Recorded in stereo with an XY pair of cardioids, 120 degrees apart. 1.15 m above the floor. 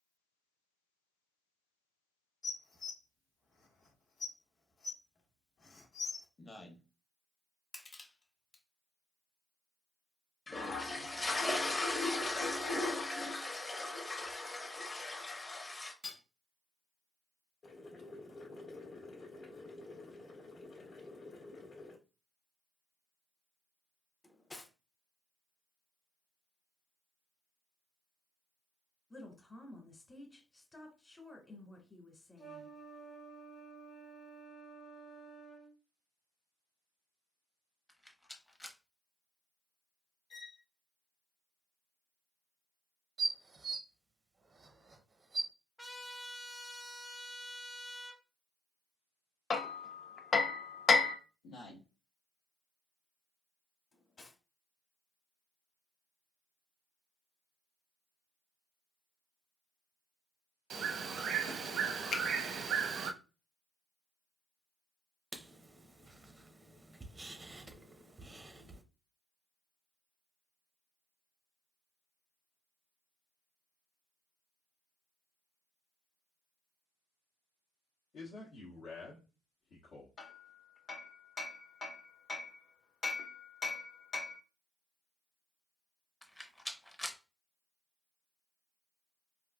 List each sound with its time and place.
2.4 s dishes clattering: 45° left, 1.0 m
6.4 s a man speaking: 20° left, 0.9 m
7.7 s crushing: 35° left, 1.3 m
10.5 s a toilet flushing: 25° left, 1.0 m
16.0 s hammering: 10° left, 1.1 m
17.6 s boiling: 40° left, 1.0 m
24.2 s cutlery clinking: 15° left, 0.6 m
29.1 s a woman speaking: 20° left, 1.4 m
32.4 s a flute: 35° left, 1.3 m
37.9 s a rattle: 5° left, 0.8 m
40.3 s a violin: 25° left, 0.6 m
43.2 s dishes clattering: 30° right, 0.5 m
45.8 s a trumpet: 10° left, 0.9 m
49.5 s hammering: 35° left, 0.6 m
51.4 s a man speaking: 65° left, 0.8 m
53.9 s cutlery clinking: 45° left, 1.3 m
60.7 s a bird: 65° right, 0.6 m
62.1 s a finger snap: 65° left, 0.6 m
65.3 s writing: 20° right, 0.6 m
78.1 s a man speaking: 55° left, 1.0 m
80.2 s hammering: 40° left, 1.1 m
86.2 s a rattle: 5° left, 0.7 m